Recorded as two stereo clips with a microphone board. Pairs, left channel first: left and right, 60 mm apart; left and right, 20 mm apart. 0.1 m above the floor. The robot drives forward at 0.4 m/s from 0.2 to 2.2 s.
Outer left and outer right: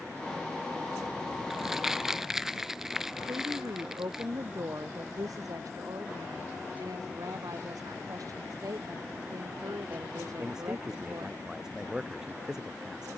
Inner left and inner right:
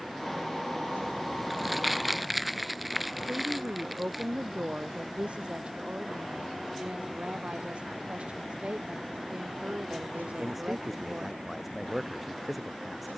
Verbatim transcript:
Katie Reed opened the door that this is extraordinary, and the rabbi doesn't accept the statement, infer that it is a direct The mistake is made order. likewise by workers in physical tasks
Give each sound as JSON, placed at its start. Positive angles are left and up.
{"t": 1.5, "sound": "crumpling", "side_deg": -10}
{"t": 3.3, "sound": "a woman speaking", "side_deg": -60}
{"t": 5.2, "sound": "a woman speaking", "side_deg": -75}
{"t": 10.4, "sound": "a man speaking", "side_deg": -10}